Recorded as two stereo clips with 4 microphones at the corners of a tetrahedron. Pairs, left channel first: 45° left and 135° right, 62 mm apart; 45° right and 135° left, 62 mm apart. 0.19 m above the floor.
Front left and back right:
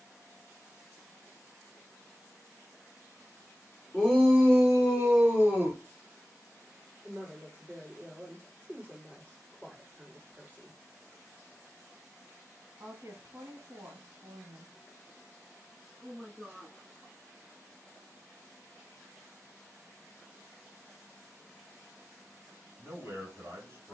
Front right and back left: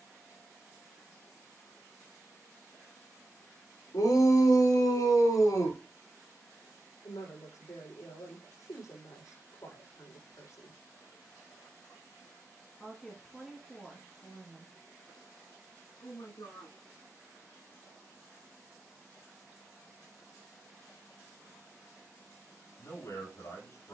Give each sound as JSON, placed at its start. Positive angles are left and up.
{"t": 3.9, "sound": "a shout", "azimuth_deg": -55, "distance_m": 7.0}
{"t": 7.0, "sound": "a woman speaking", "azimuth_deg": -75, "distance_m": 7.0}
{"t": 12.8, "sound": "a woman speaking", "azimuth_deg": -130, "distance_m": 1.9}
{"t": 16.0, "sound": "a woman speaking", "azimuth_deg": -50, "distance_m": 6.0}
{"t": 22.8, "sound": "a man speaking", "azimuth_deg": -85, "distance_m": 6.0}